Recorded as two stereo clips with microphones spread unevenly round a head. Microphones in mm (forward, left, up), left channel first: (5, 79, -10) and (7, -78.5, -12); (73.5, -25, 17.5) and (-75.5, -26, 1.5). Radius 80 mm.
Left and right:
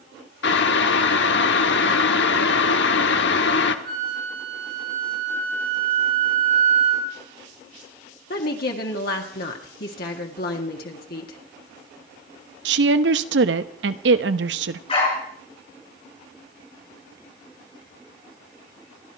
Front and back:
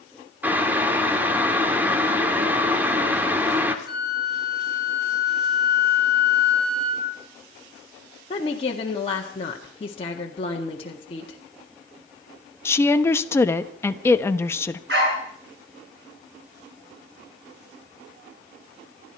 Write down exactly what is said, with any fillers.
Let me give him the last knot. He staggered blindly to his feet. She understood it, and it understood her.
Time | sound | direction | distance
0.4 | boiling | 100° left | 1.2 m
3.9 | a flute | 120° right | 5.5 m
8.3 | a woman speaking | 60° left | 1.9 m
12.7 | a woman speaking | 75° right | 0.9 m
14.9 | a dog barking | 150° left | 6 m